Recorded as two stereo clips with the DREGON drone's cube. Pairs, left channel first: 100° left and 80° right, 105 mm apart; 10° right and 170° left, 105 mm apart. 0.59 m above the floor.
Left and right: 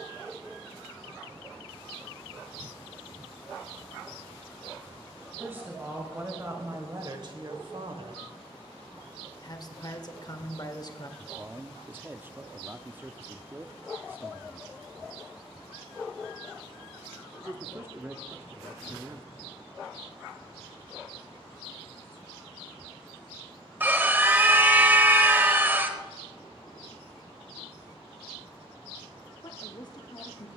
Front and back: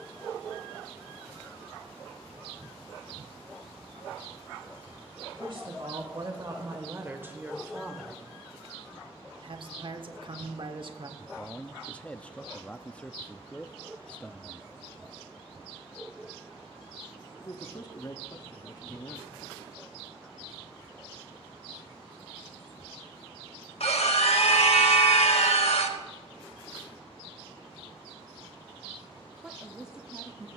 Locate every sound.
5.4 s a woman speaking: 150° right, 3 m; by 8.2 s 95° right, 1.8 m
9.4 s a man speaking: 140° left, 1.5 m
11.2 s a man speaking: 70° right, 0.6 m
17.4 s a man speaking: 30° right, 1.1 m
23.8 s a scream: 10° right, 1.9 m
29.4 s a woman speaking: 90° left, 0.9 m